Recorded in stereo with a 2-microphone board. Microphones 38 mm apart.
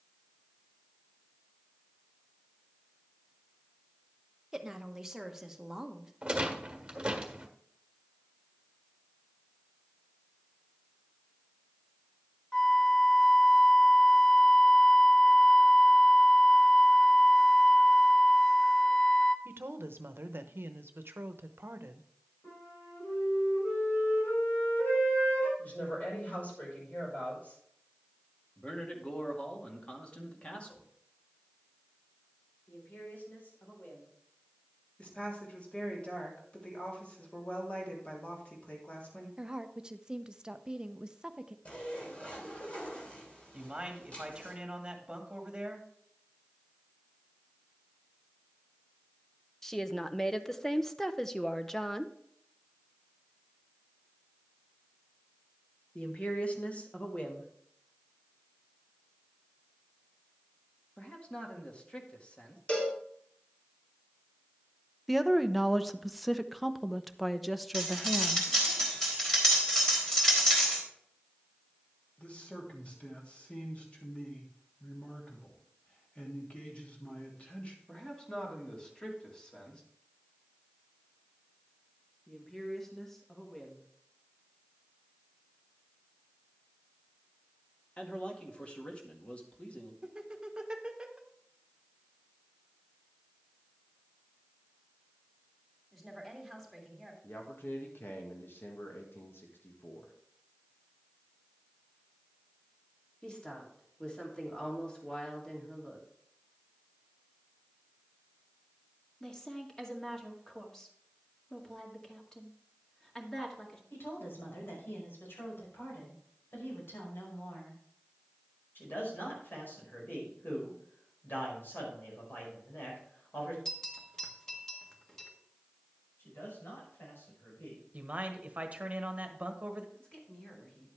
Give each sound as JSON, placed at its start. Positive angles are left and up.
{"t": 4.5, "sound": "a woman speaking", "side_deg": -10, "distance_m": 1.1}
{"t": 6.2, "sound": "a rattle", "side_deg": -25, "distance_m": 1.5}
{"t": 12.5, "sound": "a flute", "side_deg": 20, "distance_m": 0.6}
{"t": 19.4, "sound": "a woman speaking", "side_deg": -75, "distance_m": 0.9}
{"t": 22.4, "sound": "a flute", "side_deg": 90, "distance_m": 6.0}
{"t": 25.6, "sound": "a woman speaking", "side_deg": 45, "distance_m": 5.5}
{"t": 28.6, "sound": "a man speaking", "side_deg": 30, "distance_m": 2.0}
{"t": 32.7, "sound": "a woman speaking", "side_deg": 55, "distance_m": 4.5}
{"t": 35.0, "sound": "a woman speaking", "side_deg": 30, "distance_m": 3.5}
{"t": 39.4, "sound": "a woman speaking", "side_deg": -20, "distance_m": 0.6}
{"t": 41.6, "sound": "a zipper", "side_deg": 35, "distance_m": 3.0}
{"t": 43.5, "sound": "a man speaking", "side_deg": -20, "distance_m": 2.0}
{"t": 49.6, "sound": "a woman speaking", "side_deg": 10, "distance_m": 0.6}
{"t": 56.0, "sound": "a woman speaking", "side_deg": 35, "distance_m": 1.7}
{"t": 61.0, "sound": "a man speaking", "side_deg": 30, "distance_m": 1.9}
{"t": 62.7, "sound": "a cowbell", "side_deg": 30, "distance_m": 2.5}
{"t": 65.1, "sound": "a woman speaking", "side_deg": 0, "distance_m": 0.6}
{"t": 67.7, "sound": "cutlery clinking", "side_deg": 10, "distance_m": 4.0}
{"t": 72.2, "sound": "a man speaking", "side_deg": 30, "distance_m": 3.0}
{"t": 77.9, "sound": "a man speaking", "side_deg": 20, "distance_m": 2.5}
{"t": 82.3, "sound": "a woman speaking", "side_deg": 10, "distance_m": 1.7}
{"t": 88.0, "sound": "a man speaking", "side_deg": 30, "distance_m": 2.0}
{"t": 90.0, "sound": "laughter", "side_deg": -20, "distance_m": 1.5}
{"t": 95.9, "sound": "a woman speaking", "side_deg": 5, "distance_m": 3.0}
{"t": 97.2, "sound": "a man speaking", "side_deg": 70, "distance_m": 1.7}
{"t": 103.2, "sound": "a woman speaking", "side_deg": 20, "distance_m": 3.0}
{"t": 109.2, "sound": "a woman speaking", "side_deg": 15, "distance_m": 2.0}
{"t": 113.9, "sound": "a woman speaking", "side_deg": 80, "distance_m": 5.5}
{"t": 118.8, "sound": "a man speaking", "side_deg": 60, "distance_m": 5.0}
{"t": 123.7, "sound": "a bell", "side_deg": 15, "distance_m": 1.5}
{"t": 126.2, "sound": "a man speaking", "side_deg": 85, "distance_m": 6.0}
{"t": 127.9, "sound": "a man speaking", "side_deg": -40, "distance_m": 1.3}
{"t": 129.9, "sound": "a woman speaking", "side_deg": 25, "distance_m": 3.0}